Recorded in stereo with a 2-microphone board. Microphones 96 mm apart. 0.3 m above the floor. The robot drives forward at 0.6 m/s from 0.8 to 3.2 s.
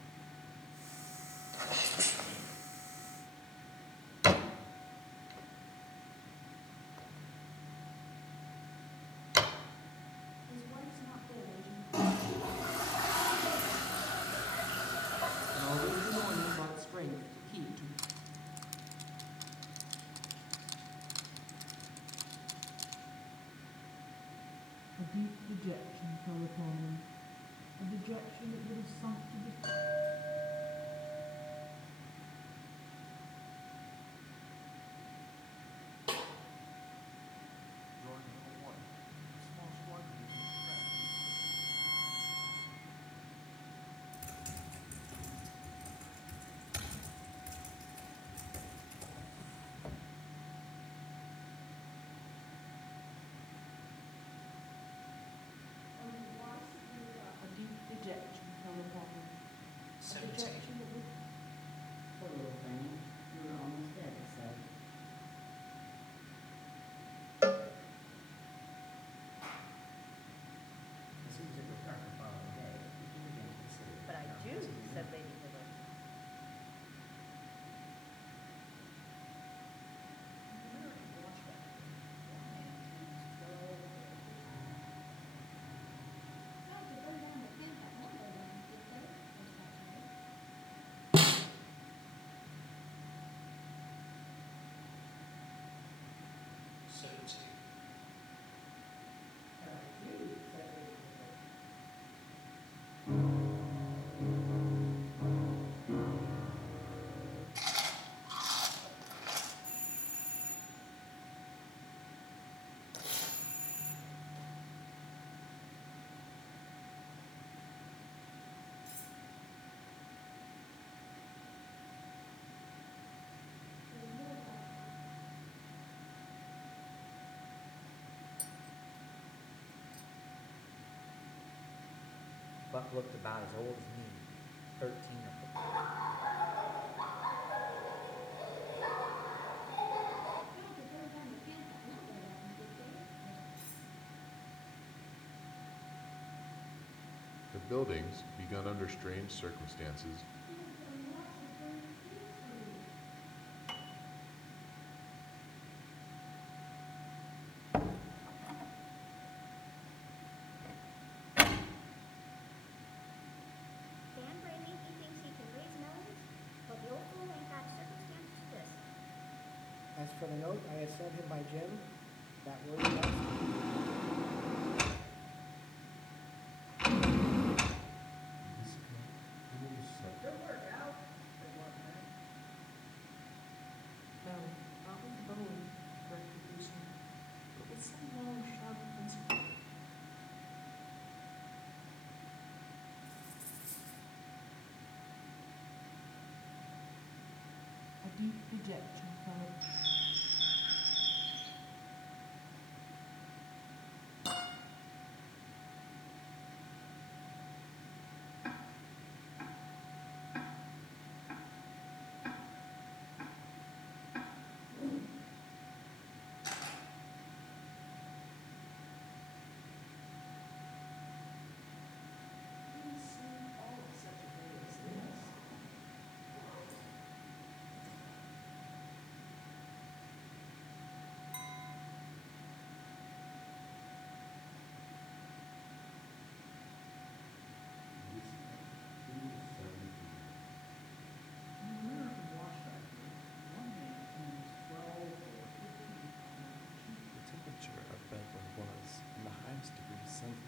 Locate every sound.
1.5 s a sneeze: 35° right (ahead or behind), 1.1 m; by 2.6 s 25° right (ahead or behind), 1.4 m
4.2 s a door slam: 35° right (ahead or behind), 0.9 m
10.5 s a woman speaking: 45° left (ahead or behind), 4 m
11.9 s a toilet flushing: 35° left (ahead or behind), 5 m
15.6 s a woman speaking: 50° right (ahead or behind), 2 m
18.0 s crushing: 50° right (ahead or behind), 1.1 m
25.0 s a woman speaking: 55° right (ahead or behind), 1.9 m
29.6 s a chime: 65° left (ahead or behind), 6 m
36.1 s a snare drum: 60° right (ahead or behind), 3.5 m
38.0 s a man speaking: 40° right (ahead or behind), 1.8 m
40.3 s a violin: 55° left (ahead or behind), 1.7 m
44.1 s typing on a keyboard: 45° right (ahead or behind), 4 m
49.1 s a drawer: 25° left (ahead or behind), 0.7 m
56.0 s a woman speaking: 30° left (ahead or behind), 3.5 m
57.4 s a woman speaking: 45° right (ahead or behind), 1.4 m
60.0 s a man speaking: 35° left (ahead or behind), 2.5 m
62.2 s a man speaking: 5° left (ahead or behind), 5 m
67.4 s a cowbell: 25° right (ahead or behind), 0.6 m
69.4 s a clap: 15° left (ahead or behind), 9 m
71.2 s a man speaking: 15° left (ahead or behind), 4.5 m
74.1 s a woman speaking: 15° right (ahead or behind), 1.0 m
80.5 s a man speaking: 40° right (ahead or behind), 5 m
84.4 s a piano: 10° right (ahead or behind), 2 m
86.7 s a woman speaking: 65° left (ahead or behind), 2.5 m
91.1 s a snare drum: 70° right (ahead or behind), 0.7 m
96.9 s a man speaking: 50° left (ahead or behind), 6 m
99.6 s a woman speaking: 60° left (ahead or behind), 7.5 m
103.1 s a piano: 10° left (ahead or behind), 3 m
107.5 s chewing: 40° right (ahead or behind), 2 m
109.6 s a doorbell: 25° right (ahead or behind), 2.0 m
112.9 s tearing paper: 75° left (ahead or behind), 7 m
118.9 s cutlery clinking: 25° left (ahead or behind), 4.5 m
123.9 s a woman speaking: 5° left (ahead or behind), 5.5 m
128.4 s tapping: 60° right (ahead or behind), 0.8 m
132.7 s a man speaking: 25° left (ahead or behind), 0.9 m
135.6 s laughter: 45° left (ahead or behind), 1.2 m
140.5 s a woman speaking: 70° left (ahead or behind), 4.5 m
143.6 s cutlery clinking: 15° right (ahead or behind), 5.5 m
147.5 s a man speaking: 5° left (ahead or behind), 0.9 m
150.4 s a woman speaking: 60° left (ahead or behind), 5.5 m
153.7 s a piano: 5° right (ahead or behind), 1.4 m
157.7 s a door slam: 20° right (ahead or behind), 1.0 m
164.2 s a woman speaking: 20° right (ahead or behind), 1.4 m
170.0 s a man speaking: 20° right (ahead or behind), 1.0 m
172.8 s a sliding door: 5° left (ahead or behind), 0.9 m
178.4 s a man speaking: 45° left (ahead or behind), 1.8 m
180.2 s a man speaking: 35° right (ahead or behind), 5 m
184.2 s a woman speaking: 20° left (ahead or behind), 1.7 m
189.3 s a piano: 65° right (ahead or behind), 0.9 m
193.1 s a dropped coin: 5° left (ahead or behind), 8 m
198.0 s a woman speaking: 40° right (ahead or behind), 1.4 m
199.6 s a bird: 85° right, 1.9 m
204.2 s a guitar: 70° left (ahead or behind), 6 m
208.4 s ticking: 5° left (ahead or behind), 2.5 m
214.7 s a whoosh: 25° left (ahead or behind), 6 m
216.4 s a camera shutter: 45° left (ahead or behind), 4 m
222.7 s a woman speaking: 35° left (ahead or behind), 5.5 m
224.6 s a zipper: 80° left, 5.5 m
231.3 s a clink: 55° right (ahead or behind), 1.2 m
238.0 s a man speaking: 15° left (ahead or behind), 7 m
241.6 s a man speaking: 5° left (ahead or behind), 2.5 m
247.1 s a man speaking: 5° left (ahead or behind), 0.9 m